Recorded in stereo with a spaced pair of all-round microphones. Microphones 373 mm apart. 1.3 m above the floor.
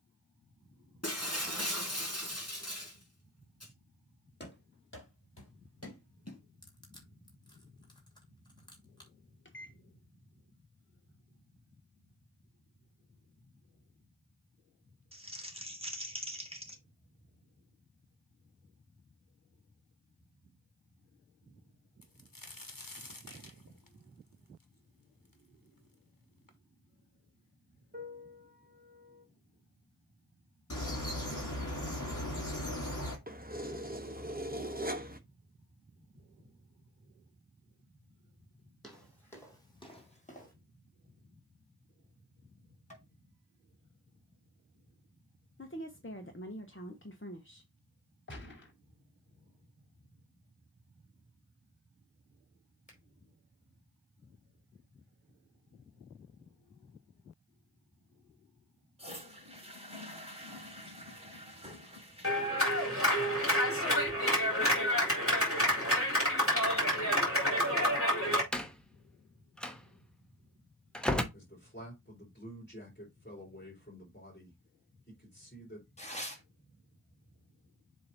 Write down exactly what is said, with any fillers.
Nothing is spared that money or talent can furnish. As the flap of the blue jacket fell away from the body, he could see that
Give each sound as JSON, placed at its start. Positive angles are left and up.
{"t": 1.0, "sound": "breaking glass", "side_deg": 40, "distance_m": 4.0}
{"t": 4.4, "sound": "running footsteps", "side_deg": 30, "distance_m": 3.0}
{"t": 6.6, "sound": "crushing", "side_deg": 10, "distance_m": 2.5}
{"t": 9.4, "sound": "a microwave", "side_deg": 30, "distance_m": 1.1}
{"t": 15.1, "sound": "crumpling", "side_deg": -15, "distance_m": 1.5}
{"t": 22.0, "sound": "a crack", "side_deg": 60, "distance_m": 1.2}
{"t": 27.9, "sound": "a piano", "side_deg": -30, "distance_m": 1.9}
{"t": 30.7, "sound": "a bird", "side_deg": 50, "distance_m": 2.5}
{"t": 33.3, "sound": "keys jangling", "side_deg": -25, "distance_m": 0.8}
{"t": 38.8, "sound": "footsteps", "side_deg": 0, "distance_m": 3.0}
{"t": 42.9, "sound": "tapping", "side_deg": 20, "distance_m": 4.0}
{"t": 45.6, "sound": "a woman speaking", "side_deg": 35, "distance_m": 0.9}
{"t": 48.3, "sound": "a gunshot", "side_deg": 30, "distance_m": 4.5}
{"t": 52.9, "sound": "a finger snap", "side_deg": 20, "distance_m": 3.5}
{"t": 59.0, "sound": "a toilet flushing", "side_deg": -15, "distance_m": 1.9}
{"t": 62.2, "sound": "a clap", "side_deg": 35, "distance_m": 3.5}
{"t": 68.5, "sound": "a door slam", "side_deg": 0, "distance_m": 0.9}
{"t": 71.3, "sound": "a man speaking", "side_deg": 25, "distance_m": 4.0}
{"t": 76.0, "sound": "tearing paper", "side_deg": 15, "distance_m": 1.7}